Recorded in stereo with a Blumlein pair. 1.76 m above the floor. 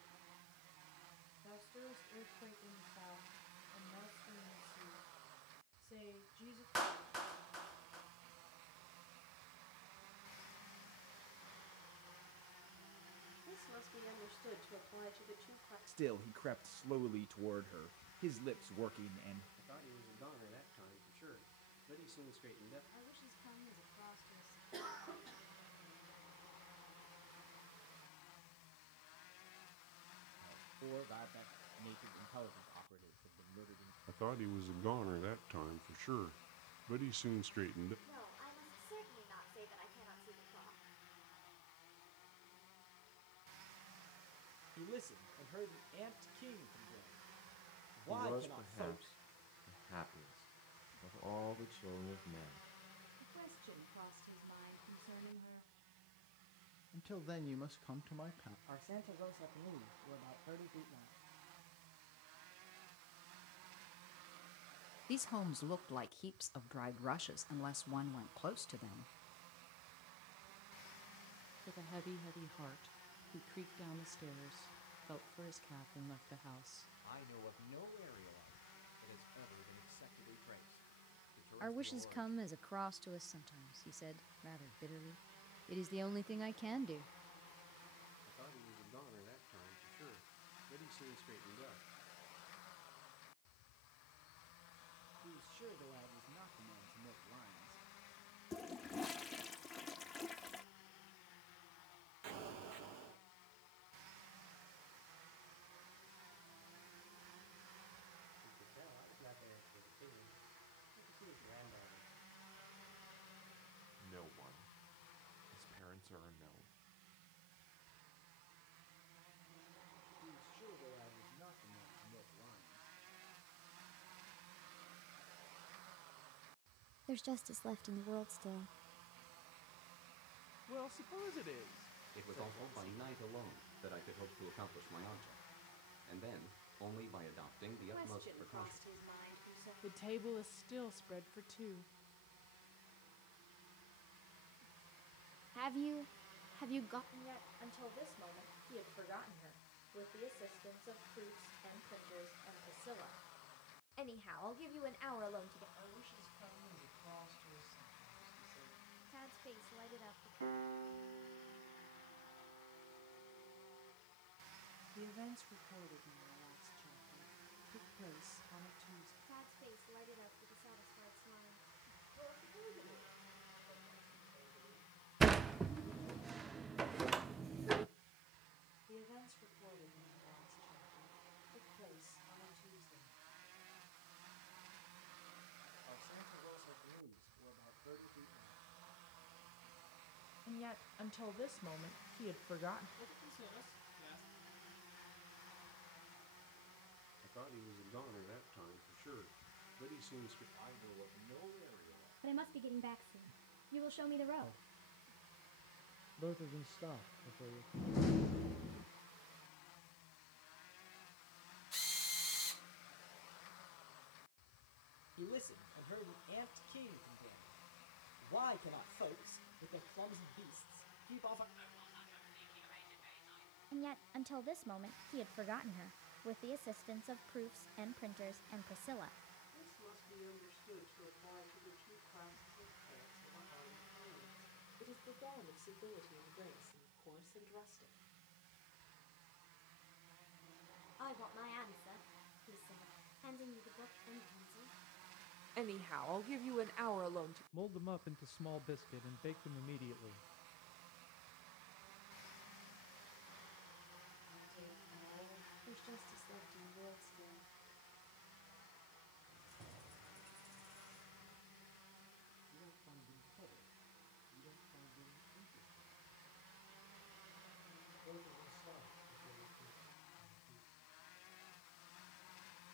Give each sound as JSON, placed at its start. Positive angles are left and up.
{"t": 1.4, "sound": "a woman speaking", "azimuth_deg": 0, "distance_m": 7.0}
{"t": 6.8, "sound": "a clap", "azimuth_deg": 0, "distance_m": 3.0}
{"t": 13.5, "sound": "a woman speaking", "azimuth_deg": -10, "distance_m": 4.5}
{"t": 15.9, "sound": "a man speaking", "azimuth_deg": -45, "distance_m": 0.5}
{"t": 19.6, "sound": "a man speaking", "azimuth_deg": -5, "distance_m": 3.5}
{"t": 22.9, "sound": "a woman speaking", "azimuth_deg": 50, "distance_m": 2.5}
{"t": 24.7, "sound": "a cough", "azimuth_deg": -10, "distance_m": 3.5}
{"t": 30.4, "sound": "a man speaking", "azimuth_deg": -55, "distance_m": 0.7}
{"t": 34.1, "sound": "a man speaking", "azimuth_deg": -45, "distance_m": 0.7}
{"t": 38.0, "sound": "a woman speaking", "azimuth_deg": 0, "distance_m": 7.5}
{"t": 44.8, "sound": "a man speaking", "azimuth_deg": -35, "distance_m": 2.0}
{"t": 48.1, "sound": "a man speaking", "azimuth_deg": 25, "distance_m": 1.8}
{"t": 53.2, "sound": "a woman speaking", "azimuth_deg": -70, "distance_m": 1.2}
{"t": 56.9, "sound": "a man speaking", "azimuth_deg": 10, "distance_m": 1.5}
{"t": 58.7, "sound": "a man speaking", "azimuth_deg": -60, "distance_m": 0.9}
{"t": 65.1, "sound": "a woman speaking", "azimuth_deg": 35, "distance_m": 1.0}
{"t": 71.7, "sound": "a woman speaking", "azimuth_deg": -5, "distance_m": 1.2}
{"t": 77.0, "sound": "a man speaking", "azimuth_deg": 65, "distance_m": 1.2}
{"t": 81.6, "sound": "a woman speaking", "azimuth_deg": -10, "distance_m": 0.6}
{"t": 88.3, "sound": "a man speaking", "azimuth_deg": 25, "distance_m": 2.0}
{"t": 95.2, "sound": "a man speaking", "azimuth_deg": -35, "distance_m": 1.8}
{"t": 98.5, "sound": "a toilet flushing", "azimuth_deg": 20, "distance_m": 0.5}
{"t": 102.2, "sound": "an explosion", "azimuth_deg": -40, "distance_m": 2.5}
{"t": 108.4, "sound": "a man speaking", "azimuth_deg": -50, "distance_m": 3.5}
{"t": 114.0, "sound": "a man speaking", "azimuth_deg": -20, "distance_m": 1.9}
{"t": 120.2, "sound": "a man speaking", "azimuth_deg": -5, "distance_m": 5.5}
{"t": 127.1, "sound": "a woman speaking", "azimuth_deg": -35, "distance_m": 0.5}
{"t": 130.7, "sound": "a woman speaking", "azimuth_deg": 25, "distance_m": 0.8}
{"t": 132.2, "sound": "a man speaking", "azimuth_deg": -40, "distance_m": 2.5}
{"t": 137.8, "sound": "a woman speaking", "azimuth_deg": -65, "distance_m": 4.0}
{"t": 139.8, "sound": "a woman speaking", "azimuth_deg": 20, "distance_m": 0.9}
{"t": 145.6, "sound": "a woman speaking", "azimuth_deg": -15, "distance_m": 1.0}
{"t": 147.1, "sound": "a woman speaking", "azimuth_deg": -5, "distance_m": 5.0}
{"t": 154.0, "sound": "a woman speaking", "azimuth_deg": 20, "distance_m": 2.0}
{"t": 155.8, "sound": "a woman speaking", "azimuth_deg": 25, "distance_m": 8.0}
{"t": 159.1, "sound": "a woman speaking", "azimuth_deg": 0, "distance_m": 1.6}
{"t": 160.4, "sound": "a piano", "azimuth_deg": -70, "distance_m": 2.0}
{"t": 164.9, "sound": "a woman speaking", "azimuth_deg": -25, "distance_m": 3.0}
{"t": 169.2, "sound": "a woman speaking", "azimuth_deg": -45, "distance_m": 4.0}
{"t": 172.1, "sound": "a woman speaking", "azimuth_deg": 0, "distance_m": 7.0}
{"t": 175.2, "sound": "a sliding door", "azimuth_deg": -15, "distance_m": 0.5}
{"t": 178.9, "sound": "a woman speaking", "azimuth_deg": 20, "distance_m": 8.0}
{"t": 185.9, "sound": "a man speaking", "azimuth_deg": -65, "distance_m": 2.5}
{"t": 190.5, "sound": "a woman speaking", "azimuth_deg": 20, "distance_m": 2.0}
{"t": 193.0, "sound": "a man speaking", "azimuth_deg": 45, "distance_m": 3.5}
{"t": 197.2, "sound": "a man speaking", "azimuth_deg": -10, "distance_m": 3.0}
{"t": 200.5, "sound": "a man speaking", "azimuth_deg": -50, "distance_m": 3.5}
{"t": 202.2, "sound": "a woman speaking", "azimuth_deg": -60, "distance_m": 0.9}
{"t": 206.2, "sound": "a man speaking", "azimuth_deg": 5, "distance_m": 0.9}
{"t": 207.7, "sound": "a door slam", "azimuth_deg": 15, "distance_m": 2.5}
{"t": 211.7, "sound": "a drill", "azimuth_deg": 10, "distance_m": 2.5}
{"t": 215.2, "sound": "a man speaking", "azimuth_deg": 65, "distance_m": 1.3}
{"t": 221.6, "sound": "whispering", "azimuth_deg": 15, "distance_m": 8.5}
{"t": 223.7, "sound": "a woman speaking", "azimuth_deg": -35, "distance_m": 0.5}
{"t": 229.5, "sound": "a woman speaking", "azimuth_deg": 35, "distance_m": 8.5}
{"t": 234.8, "sound": "a woman speaking", "azimuth_deg": 25, "distance_m": 5.0}
{"t": 241.0, "sound": "a woman speaking", "azimuth_deg": 30, "distance_m": 4.0}
{"t": 245.6, "sound": "a woman speaking", "azimuth_deg": -30, "distance_m": 0.8}
{"t": 247.5, "sound": "a man speaking", "azimuth_deg": 40, "distance_m": 0.5}
{"t": 254.3, "sound": "a woman speaking", "azimuth_deg": 35, "distance_m": 10.0}
{"t": 255.7, "sound": "a woman speaking", "azimuth_deg": 5, "distance_m": 6.0}
{"t": 259.3, "sound": "keys jangling", "azimuth_deg": -5, "distance_m": 4.0}
{"t": 262.5, "sound": "a man speaking", "azimuth_deg": -25, "distance_m": 4.0}
{"t": 268.0, "sound": "a man speaking", "azimuth_deg": 40, "distance_m": 9.0}